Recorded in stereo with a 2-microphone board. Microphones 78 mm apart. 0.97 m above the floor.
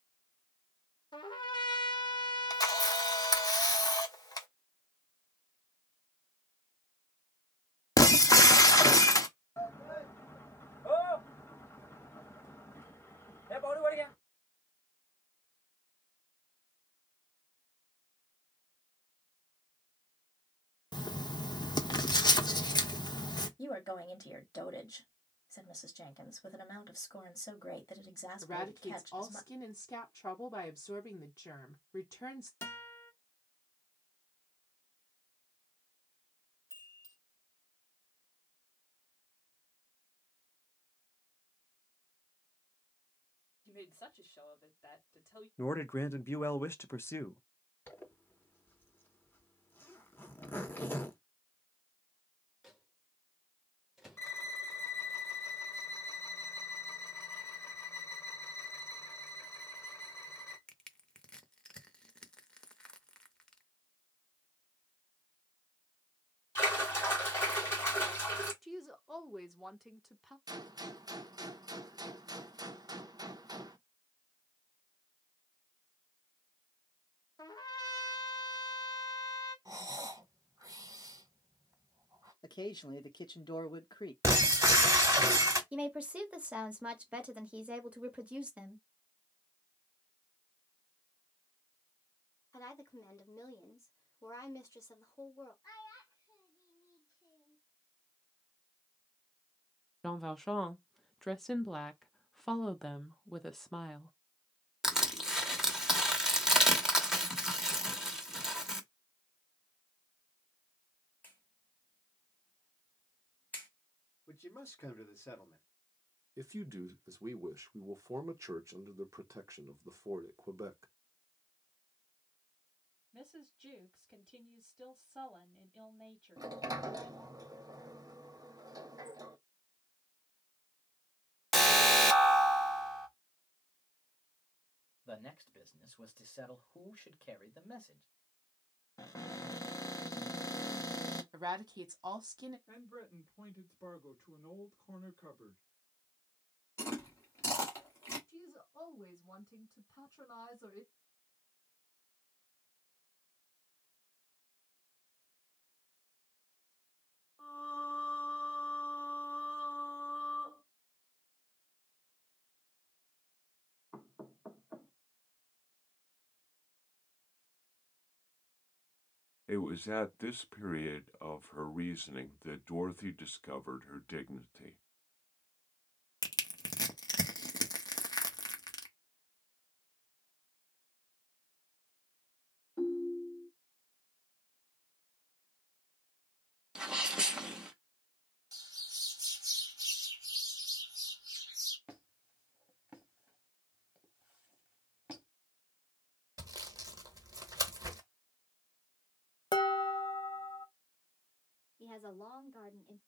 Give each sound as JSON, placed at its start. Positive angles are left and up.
{"t": 1.1, "sound": "a trumpet", "side_deg": 85, "distance_m": 0.8}
{"t": 2.5, "sound": "a camera shutter", "side_deg": 50, "distance_m": 0.9}
{"t": 8.0, "sound": "breaking glass", "side_deg": 45, "distance_m": 0.6}
{"t": 9.6, "sound": "a shout", "side_deg": 30, "distance_m": 1.0}
{"t": 20.9, "sound": "writing", "side_deg": 65, "distance_m": 0.7}
{"t": 23.6, "sound": "a woman speaking", "side_deg": 45, "distance_m": 1.8}
{"t": 28.4, "sound": "a woman speaking", "side_deg": 35, "distance_m": 0.9}
{"t": 32.6, "sound": "a guitar", "side_deg": 30, "distance_m": 0.6}
{"t": 36.7, "sound": "a chime", "side_deg": 40, "distance_m": 1.5}
{"t": 43.6, "sound": "a woman speaking", "side_deg": 35, "distance_m": 2.0}
{"t": 45.6, "sound": "a man speaking", "side_deg": 35, "distance_m": 0.5}
{"t": 47.9, "sound": "a zipper", "side_deg": 25, "distance_m": 0.7}
{"t": 52.6, "sound": "a microwave", "side_deg": -5, "distance_m": 0.9}
{"t": 54.2, "sound": "a violin", "side_deg": 35, "distance_m": 1.0}
{"t": 60.7, "sound": "crushing", "side_deg": 10, "distance_m": 0.6}
{"t": 66.5, "sound": "a splash", "side_deg": 35, "distance_m": 2.0}
{"t": 68.6, "sound": "a woman speaking", "side_deg": 0, "distance_m": 0.8}
{"t": 70.5, "sound": "a gunshot", "side_deg": -55, "distance_m": 0.6}
{"t": 77.4, "sound": "a trumpet", "side_deg": 55, "distance_m": 0.9}
{"t": 79.7, "sound": "breathing", "side_deg": -50, "distance_m": 1.3}
{"t": 82.4, "sound": "a man speaking", "side_deg": 65, "distance_m": 0.7}
{"t": 84.2, "sound": "breaking glass", "side_deg": -45, "distance_m": 1.3}
{"t": 85.7, "sound": "a woman speaking", "side_deg": -15, "distance_m": 1.1}
{"t": 92.5, "sound": "a woman speaking", "side_deg": 40, "distance_m": 1.5}
{"t": 95.6, "sound": "a child speaking", "side_deg": 45, "distance_m": 2.0}
{"t": 100.0, "sound": "a woman speaking", "side_deg": 5, "distance_m": 0.6}
{"t": 104.8, "sound": "crushing", "side_deg": -5, "distance_m": 1.0}
{"t": 111.2, "sound": "a clap", "side_deg": 20, "distance_m": 1.9}
{"t": 114.3, "sound": "a man speaking", "side_deg": 35, "distance_m": 1.6}
{"t": 116.4, "sound": "a man speaking", "side_deg": -40, "distance_m": 0.7}
{"t": 123.1, "sound": "a woman speaking", "side_deg": -5, "distance_m": 1.3}
{"t": 126.4, "sound": "a sliding door", "side_deg": -50, "distance_m": 0.7}
{"t": 131.5, "sound": "an alarm", "side_deg": 0, "distance_m": 1.0}
{"t": 135.1, "sound": "a man speaking", "side_deg": 15, "distance_m": 1.6}
{"t": 139.0, "sound": "a cupboard door", "side_deg": 45, "distance_m": 0.7}
{"t": 141.3, "sound": "a woman speaking", "side_deg": -65, "distance_m": 1.0}
{"t": 142.7, "sound": "a man speaking", "side_deg": 45, "distance_m": 2.5}
{"t": 146.8, "sound": "chewing", "side_deg": 35, "distance_m": 1.9}
{"t": 148.3, "sound": "a woman speaking", "side_deg": 40, "distance_m": 2.5}
{"t": 157.4, "sound": "singing", "side_deg": 15, "distance_m": 1.0}
{"t": 163.9, "sound": "knocking", "side_deg": 5, "distance_m": 1.7}
{"t": 169.5, "sound": "a man speaking", "side_deg": 25, "distance_m": 0.7}
{"t": 176.2, "sound": "crushing", "side_deg": 55, "distance_m": 0.7}
{"t": 182.8, "sound": "a ringtone", "side_deg": 30, "distance_m": 1.0}
{"t": 186.8, "sound": "a sneeze", "side_deg": -10, "distance_m": 0.9}
{"t": 188.5, "sound": "a bird", "side_deg": -50, "distance_m": 1.2}
{"t": 191.9, "sound": "a squeak", "side_deg": -15, "distance_m": 1.0}
{"t": 196.4, "sound": "sawing", "side_deg": -50, "distance_m": 0.9}
{"t": 199.5, "sound": "dishes clattering", "side_deg": 75, "distance_m": 0.6}
{"t": 201.8, "sound": "a woman speaking", "side_deg": 25, "distance_m": 1.9}